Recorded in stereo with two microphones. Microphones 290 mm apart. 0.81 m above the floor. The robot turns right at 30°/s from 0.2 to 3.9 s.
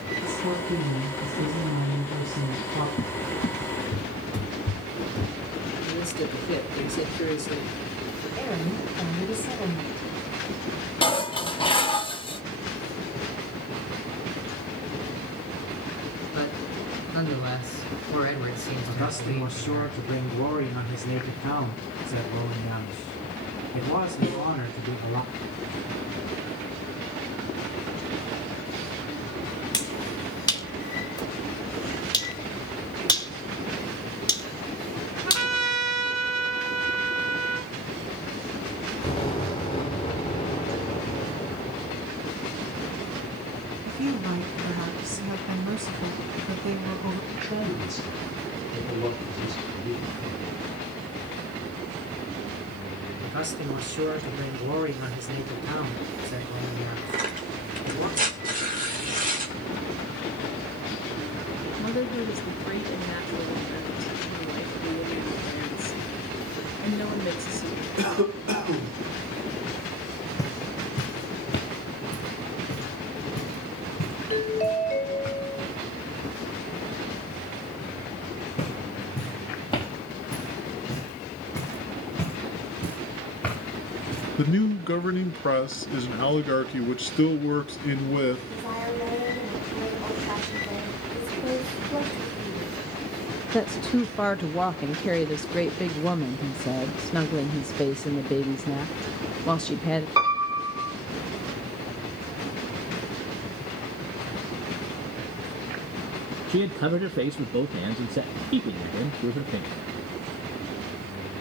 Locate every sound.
0.2 s a woman speaking: 125° right, 6 m; by 2.9 s 45° right, 6 m
3.0 s a cupboard door: 40° left (ahead or behind), 1.0 m
5.8 s a man speaking: 60° left (ahead or behind), 2 m
8.4 s a woman speaking: 5° left (ahead or behind), 5 m
11.0 s dishes clattering: 15° left (ahead or behind), 0.7 m
16.4 s a man speaking: 70° left (ahead or behind), 3.5 m
18.9 s a man speaking: 70° left (ahead or behind), 2 m
24.2 s a snare drum: 30° left (ahead or behind), 5 m
29.7 s a finger snap: 15° left (ahead or behind), 3.5 m
35.3 s a trumpet: 65° right (ahead or behind), 1.0 m
39.0 s an explosion: 20° left (ahead or behind), 8 m
43.9 s a woman speaking: 65° right (ahead or behind), 1.3 m
47.3 s a man speaking: 25° right (ahead or behind), 10 m
53.2 s a man speaking: 55° right (ahead or behind), 2.5 m
57.1 s tearing paper: 30° right (ahead or behind), 2 m
61.8 s a woman speaking: 45° left (ahead or behind), 1.3 m
68.0 s a cough: 70° right (ahead or behind), 2.5 m
70.4 s footsteps: 10° left (ahead or behind), 1.0 m; by 75.3 s 65° left (ahead or behind), 3 m
74.3 s a doorbell: 25° left (ahead or behind), 1.1 m
78.6 s footsteps: 25° left (ahead or behind), 4.5 m; by 84.2 s 5° left (ahead or behind), 8 m
84.4 s a man speaking: 45° left (ahead or behind), 0.9 m
88.5 s a woman speaking: 10° right (ahead or behind), 8 m
93.5 s a woman speaking: 5° left (ahead or behind), 0.5 m
100.2 s a piano: 15° right (ahead or behind), 2 m
106.5 s a man speaking: 50° right (ahead or behind), 0.8 m